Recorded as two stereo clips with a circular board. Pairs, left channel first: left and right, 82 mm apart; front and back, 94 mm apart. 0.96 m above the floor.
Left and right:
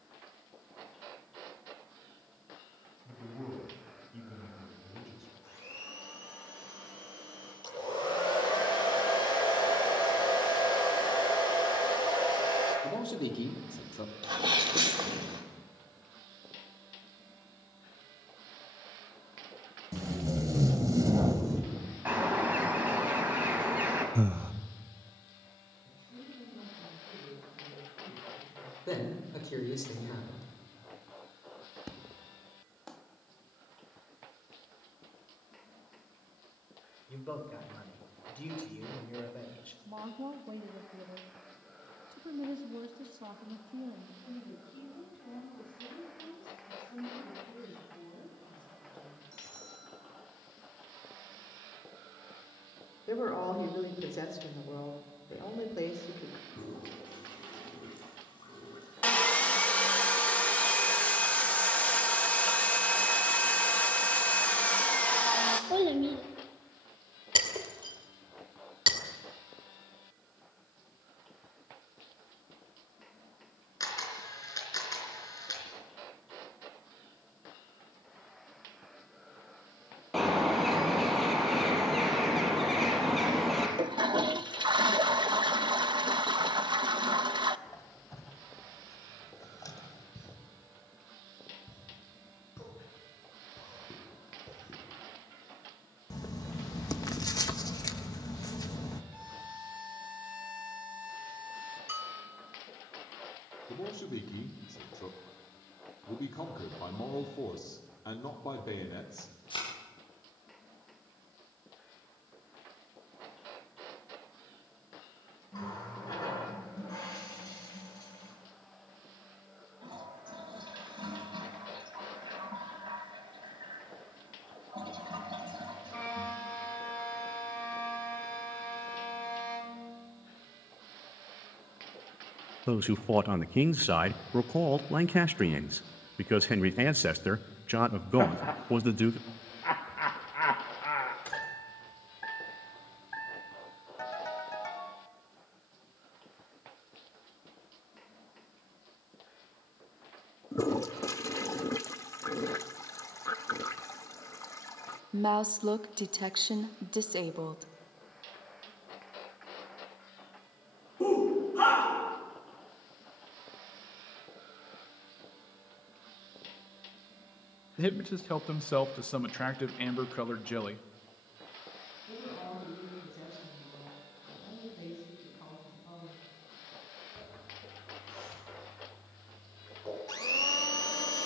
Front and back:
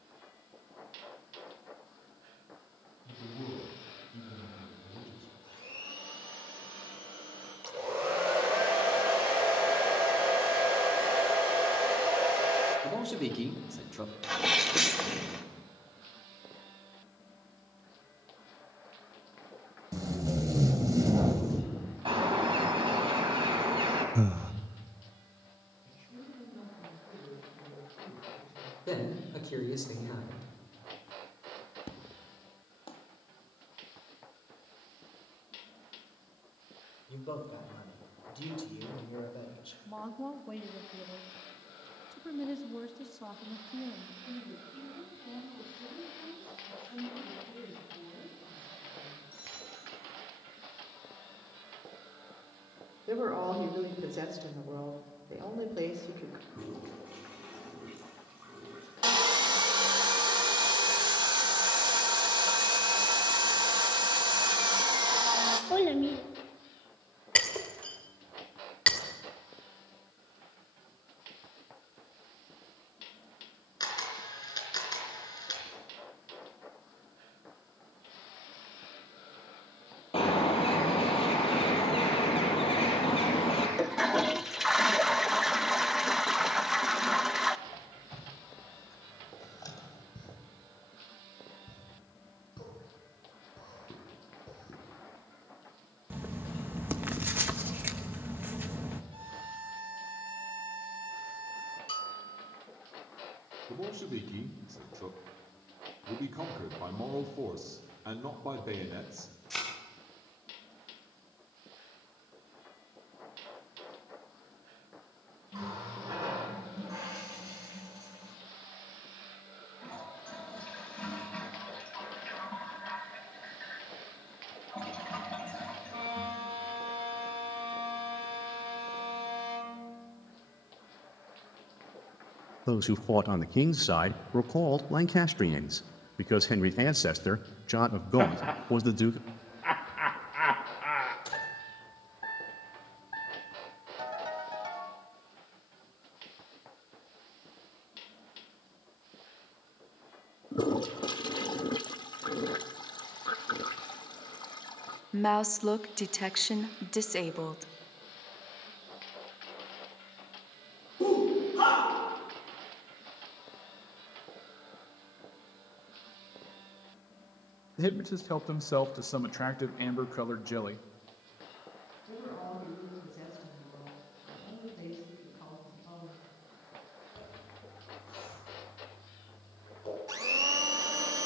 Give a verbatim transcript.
Comment on se baking, ça Then, a curious thing happened. You both got money, due to you when you're of age. Magua waited repeatedly. To permit his words to soften the feeling. They were all he really possessed in the world. The only place he could... Hola, mi. The Bolsheviki, said Truk, will be conquered by moral force and not by bayonets. Those who fought on the king's side were called Lancastrians, because Henry's ancestor, John of Gaunt, was the Duke. Mouse look detection disabled. The hypnotist helped himself to some attractive amber-colored jelly. They were all he really possessed in the world, the only place he could call his own.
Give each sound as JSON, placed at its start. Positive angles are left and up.
{"t": 3.0, "sound": "a man speaking", "azimuth_deg": -5, "distance_m": 6.0}
{"t": 5.4, "sound": "a blender", "azimuth_deg": 30, "distance_m": 10.0}
{"t": 7.6, "sound": "a hair dryer", "azimuth_deg": 110, "distance_m": 10.0}
{"t": 12.8, "sound": "a man speaking", "azimuth_deg": 90, "distance_m": 2.5}
{"t": 14.2, "sound": "a sneeze", "azimuth_deg": -95, "distance_m": 3.0}
{"t": 19.9, "sound": "tape being pulled", "azimuth_deg": -130, "distance_m": 1.9}
{"t": 22.1, "sound": "a bird", "azimuth_deg": -155, "distance_m": 4.5}
{"t": 24.1, "sound": "breathing", "azimuth_deg": -130, "distance_m": 0.8}
{"t": 25.9, "sound": "a woman speaking", "azimuth_deg": 100, "distance_m": 9.5}
{"t": 28.9, "sound": "a man speaking", "azimuth_deg": 45, "distance_m": 3.5}
{"t": 31.9, "sound": "an explosion", "azimuth_deg": 5, "distance_m": 1.4}
{"t": 37.1, "sound": "a man speaking", "azimuth_deg": 20, "distance_m": 3.5}
{"t": 39.9, "sound": "a woman speaking", "azimuth_deg": -95, "distance_m": 2.0}
{"t": 44.2, "sound": "a woman speaking", "azimuth_deg": 70, "distance_m": 7.0}
{"t": 49.3, "sound": "a bell", "azimuth_deg": 10, "distance_m": 6.0}
{"t": 53.1, "sound": "a woman speaking", "azimuth_deg": 135, "distance_m": 3.0}
{"t": 56.5, "sound": "a toilet flushing", "azimuth_deg": 105, "distance_m": 8.5}
{"t": 59.0, "sound": "sawing", "azimuth_deg": 160, "distance_m": 1.5}
{"t": 65.7, "sound": "a child speaking", "azimuth_deg": -70, "distance_m": 1.4}
{"t": 67.3, "sound": "breaking glass", "azimuth_deg": -75, "distance_m": 2.0}
{"t": 73.8, "sound": "a camera shutter", "azimuth_deg": 45, "distance_m": 4.5}
{"t": 80.1, "sound": "a bird", "azimuth_deg": 0, "distance_m": 4.0}
{"t": 83.8, "sound": "a toilet flushing", "azimuth_deg": -95, "distance_m": 0.5}
{"t": 87.7, "sound": "a squeak", "azimuth_deg": 50, "distance_m": 2.5}
{"t": 90.2, "sound": "a pop", "azimuth_deg": 35, "distance_m": 5.5}
{"t": 96.1, "sound": "writing", "azimuth_deg": 115, "distance_m": 1.2}
{"t": 99.1, "sound": "a violin", "azimuth_deg": -160, "distance_m": 4.5}
{"t": 101.9, "sound": "a bell", "azimuth_deg": -25, "distance_m": 1.0}
{"t": 103.7, "sound": "a man speaking", "azimuth_deg": 130, "distance_m": 2.0}
{"t": 109.5, "sound": "a thud", "azimuth_deg": 85, "distance_m": 8.5}
{"t": 115.5, "sound": "a running tap", "azimuth_deg": 125, "distance_m": 7.5}
{"t": 119.8, "sound": "a toilet flushing", "azimuth_deg": -80, "distance_m": 3.0}
{"t": 125.9, "sound": "a violin", "azimuth_deg": 155, "distance_m": 5.0}
{"t": 132.7, "sound": "a man speaking", "azimuth_deg": -35, "distance_m": 0.5}
{"t": 138.2, "sound": "laughter", "azimuth_deg": 80, "distance_m": 0.9}
{"t": 141.2, "sound": "a chime", "azimuth_deg": 25, "distance_m": 3.5}
{"t": 144.0, "sound": "a ringtone", "azimuth_deg": 145, "distance_m": 4.5}
{"t": 150.5, "sound": "a toilet flushing", "azimuth_deg": 40, "distance_m": 0.7}
{"t": 155.1, "sound": "a woman speaking", "azimuth_deg": -90, "distance_m": 0.7}
{"t": 161.0, "sound": "a shout", "azimuth_deg": 30, "distance_m": 2.0}
{"t": 167.8, "sound": "a man speaking", "azimuth_deg": 20, "distance_m": 0.7}
{"t": 172.1, "sound": "a woman speaking", "azimuth_deg": 50, "distance_m": 7.0}
{"t": 177.2, "sound": "a zipper", "azimuth_deg": 20, "distance_m": 9.5}
{"t": 180.1, "sound": "a blender", "azimuth_deg": 130, "distance_m": 1.1}